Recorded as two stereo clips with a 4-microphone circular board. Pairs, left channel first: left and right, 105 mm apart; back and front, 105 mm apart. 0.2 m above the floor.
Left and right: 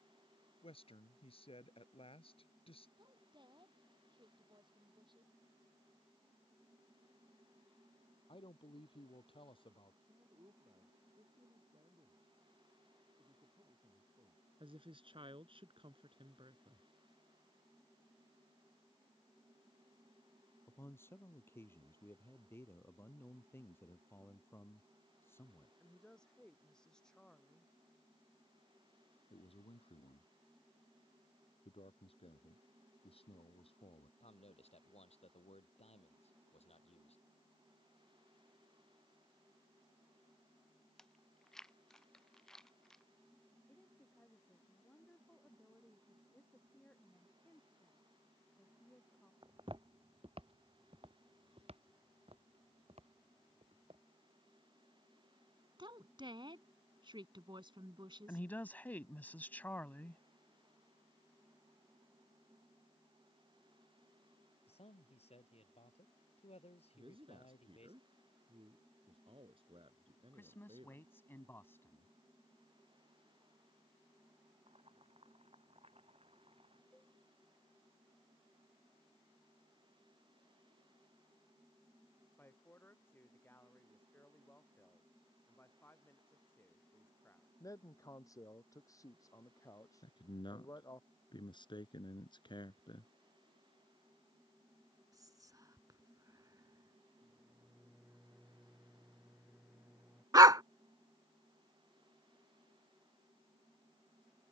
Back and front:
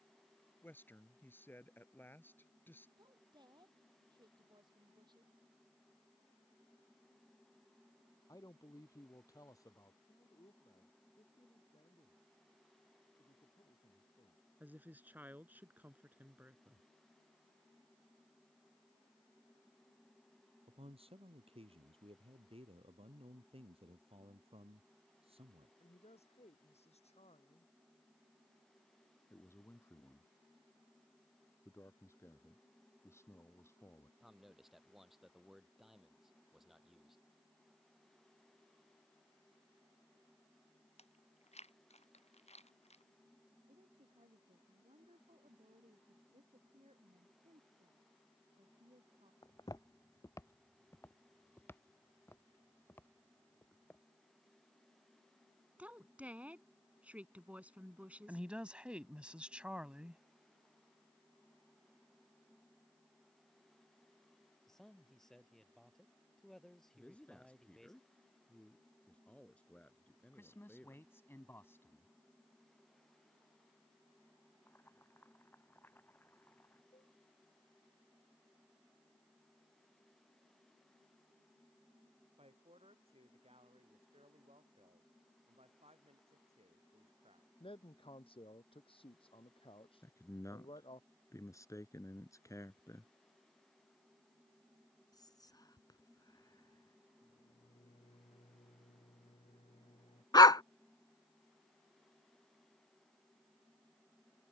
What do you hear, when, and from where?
0.6 s a man speaking: 110° left
3.0 s a woman speaking: 45° right
8.3 s a man speaking: 125° left
10.1 s a man speaking: 135° right
14.6 s a woman speaking: 70° right
20.7 s a man speaking: 25° left
25.8 s a woman speaking: 175° left
29.3 s a man speaking: 115° left
34.2 s a man speaking: 85° left
41.0 s chewing: 175° left
43.7 s a woman speaking: 10° left
49.4 s footsteps: 135° right; by 54.0 s 105° right
55.8 s a woman speaking: 75° right
58.3 s a woman speaking: 60° left
64.7 s a man speaking: 95° left
66.9 s a man speaking: 105° right
70.3 s a man speaking: 135° left
74.7 s boiling: 110° right
76.9 s a cowbell: 170° left
82.4 s a woman speaking: 20° left
87.6 s a man speaking: 150° left
90.0 s a man speaking: 125° left
95.1 s whispering: 135° right
97.2 s a microwave: 170° right
100.3 s a dog barking: 140° right